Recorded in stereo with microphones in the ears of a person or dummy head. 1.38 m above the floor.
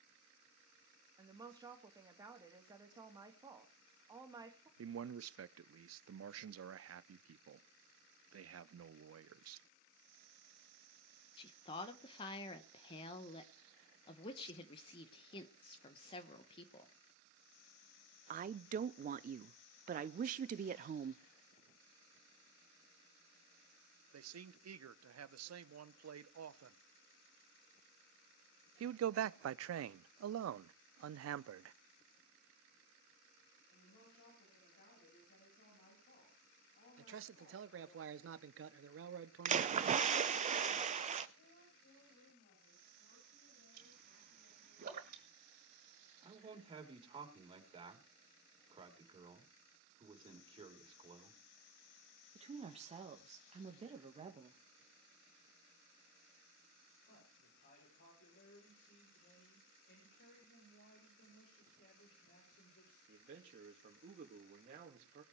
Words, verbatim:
And the most awful thing about it is that it's all my fault. All my fault. In one respect, at least, the Martians are a happy people. They have no lawyers. She thought of the fire and pale lip, of which she had received hints from several people. I don't want you, but I wish you to be at home. They seemed eager to have the same one played often. He would go back by train, alone, unhampered. I trust that the telegraph wire has not been cut or the railroad torn down. I won't have you talking like that, cried the girl, who was in a curious glow. Between ourselves, I'm a bit of a rebel. But the tide of popularity seized Benny and carried him wide of the most established maxims of... The adventurers from Oogaboo were now his purpose.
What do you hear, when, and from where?
1.2 s a woman speaking: 20° right (ahead or behind), 2.5 m
4.8 s a man speaking: 70° right (ahead or behind), 0.7 m
11.4 s a woman speaking: 30° left (ahead or behind), 1.0 m
18.3 s a woman speaking: 40° right (ahead or behind), 0.5 m
24.1 s a man speaking: 85° right, 0.9 m
28.8 s a man speaking: 75° right (ahead or behind), 0.5 m
33.7 s a woman speaking: 65° left (ahead or behind), 7 m
37.0 s a man speaking: 65° right (ahead or behind), 0.8 m
39.5 s a splash: 35° right (ahead or behind), 0.7 m
41.4 s a woman speaking: 65° left (ahead or behind), 9.5 m
43.8 s a pop: 45° right (ahead or behind), 3.5 m
46.2 s a man speaking: 25° right (ahead or behind), 4 m
52.4 s a woman speaking: 25° right (ahead or behind), 1.4 m
57.1 s a man speaking: 65° left (ahead or behind), 5.5 m
63.1 s a man speaking: 40° right (ahead or behind), 2 m